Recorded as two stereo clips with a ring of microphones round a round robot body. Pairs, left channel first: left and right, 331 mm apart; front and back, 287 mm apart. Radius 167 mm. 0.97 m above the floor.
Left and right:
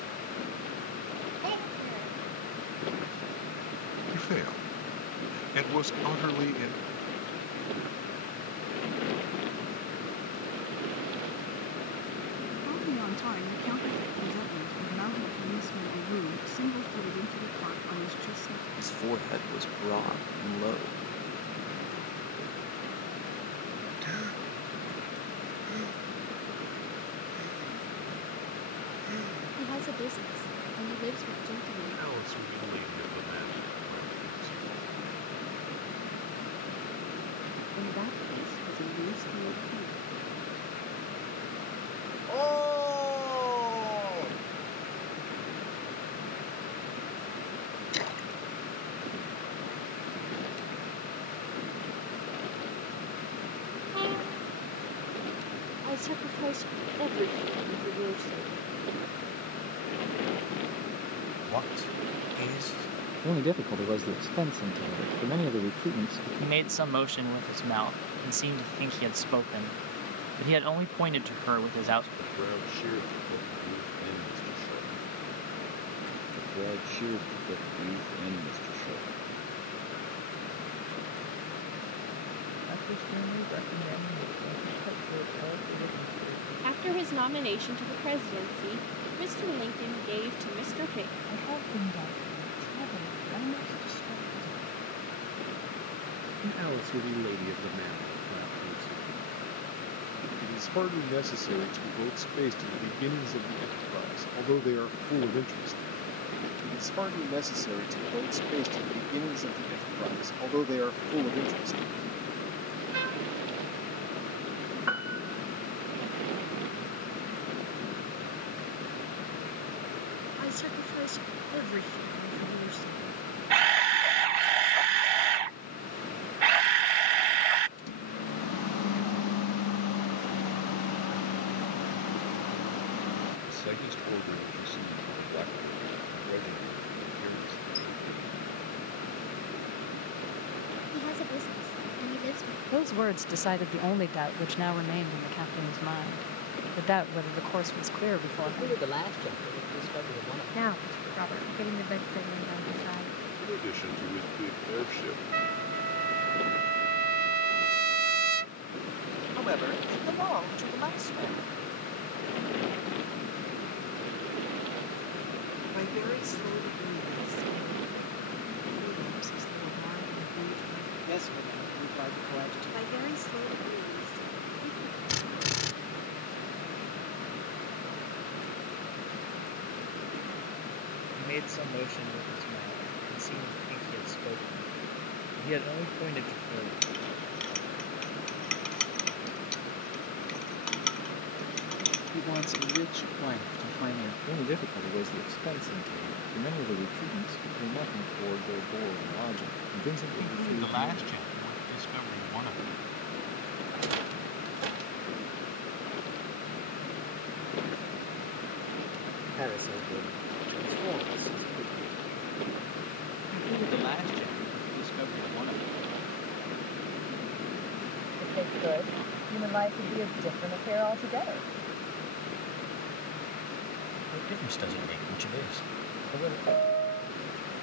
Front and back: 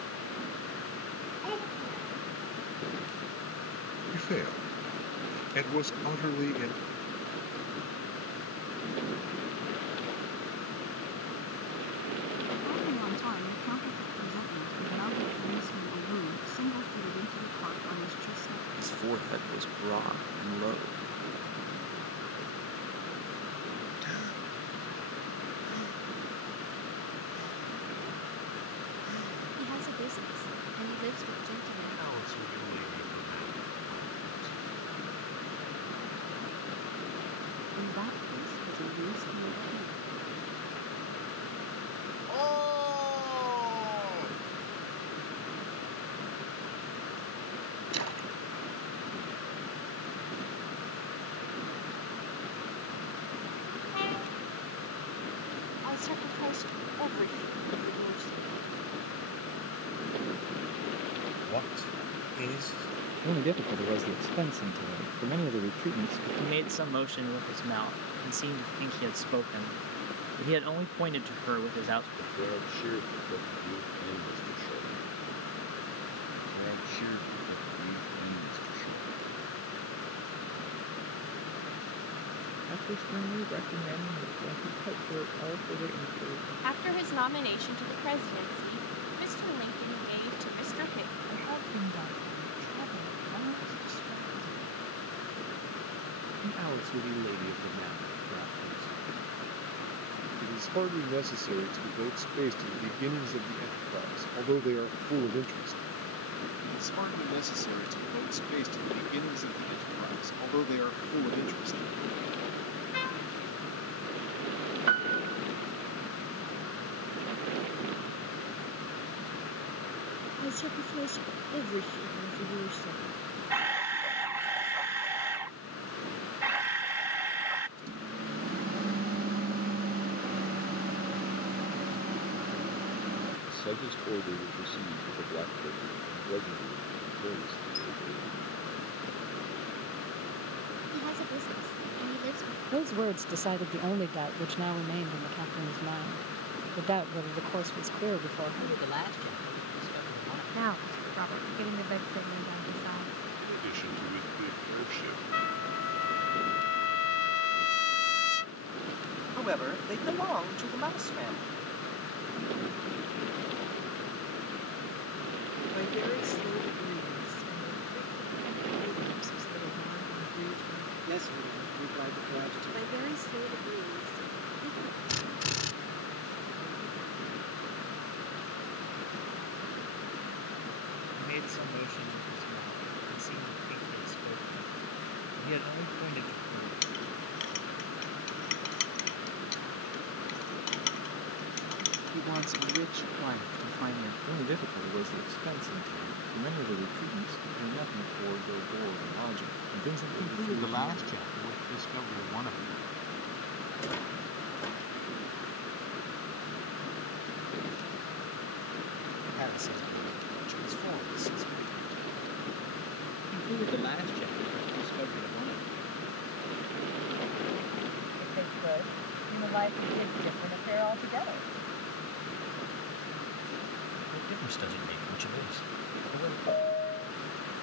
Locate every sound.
1.4 s a child speaking: 90° right
4.1 s a man speaking: 55° left
12.7 s a woman speaking: 30° left
18.8 s a man speaking: 145° left
24.0 s a gasp: 25° right
29.6 s a woman speaking: 165° left
31.8 s a man speaking: 40° right
37.8 s a woman speaking: 145° left
42.3 s a shout: 5° left
47.9 s a splash: 145° left
53.9 s a trumpet: 15° right
55.8 s a woman speaking: 20° right
61.5 s a man speaking: 60° left
63.2 s a man speaking: 150° right
66.4 s a man speaking: 125° right
72.2 s a man speaking: 50° left
76.4 s a man speaking: 20° right
82.7 s a woman speaking: 90° left
86.6 s a woman speaking: 20° right
91.3 s a woman speaking: 165° left
96.4 s a man speaking: 140° right
100.4 s a man speaking: 130° left
106.6 s a man speaking: 10° right
112.9 s a trumpet: 40° right
114.9 s a piano: 175° right
120.4 s a woman speaking: 70° left
123.5 s a camera shutter: 100° right
127.8 s a microwave: 115° left
133.5 s a man speaking: 75° left
137.8 s a squeak: 35° left
140.9 s a woman speaking: 150° left
142.7 s a woman speaking: 110° left
148.4 s a man speaking: 15° left
150.5 s a woman speaking: 150° left
153.4 s a man speaking: 175° left
155.3 s a trumpet: 35° right
159.4 s a man speaking: 95° left
165.7 s a woman speaking: 50° left
171.1 s a man speaking: 130° left
172.7 s a woman speaking: 135° left
175.1 s a drill: 35° left
181.2 s a man speaking: 25° left
186.8 s a clink: 5° left
192.1 s a woman speaking: 150° left
194.3 s a man speaking: 150° left
200.1 s a man speaking: 75° left
203.7 s a rattle: 85° right
209.4 s a man speaking: 5° right
213.2 s a man speaking: 55° left
218.2 s a woman speaking: 10° right
224.1 s a man speaking: 30° left
226.5 s a piano: 65° right